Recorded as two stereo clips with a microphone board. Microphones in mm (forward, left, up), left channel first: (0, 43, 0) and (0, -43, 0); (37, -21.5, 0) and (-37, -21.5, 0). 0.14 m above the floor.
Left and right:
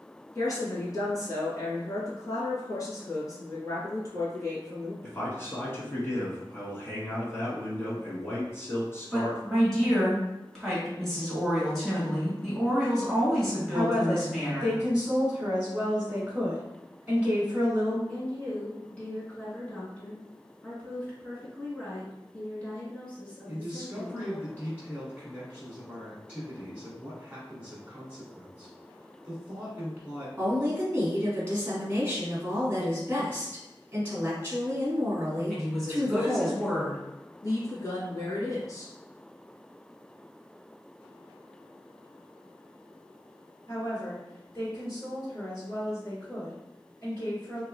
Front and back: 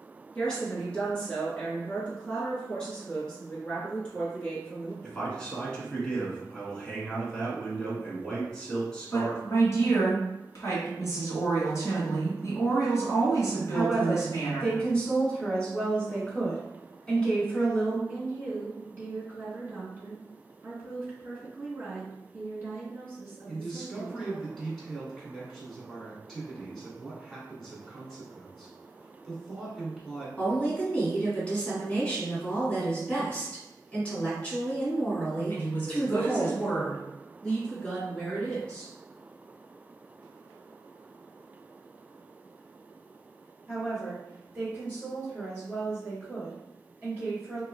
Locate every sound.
0.3 s a woman speaking: 70° left, 1.7 m
5.0 s a man speaking: 70° left, 1.2 m
9.1 s a woman speaking: 5° left, 1.8 m
13.7 s a woman speaking: 60° right, 1.0 m
18.1 s a woman speaking: 150° left, 1.7 m
23.5 s a man speaking: 100° right, 1.0 m
30.4 s a woman speaking: 55° right, 1.3 m
35.5 s a woman speaking: 5° left, 1.3 m
37.4 s a woman speaking: 70° left, 1.7 m
43.7 s a woman speaking: 120° left, 2.0 m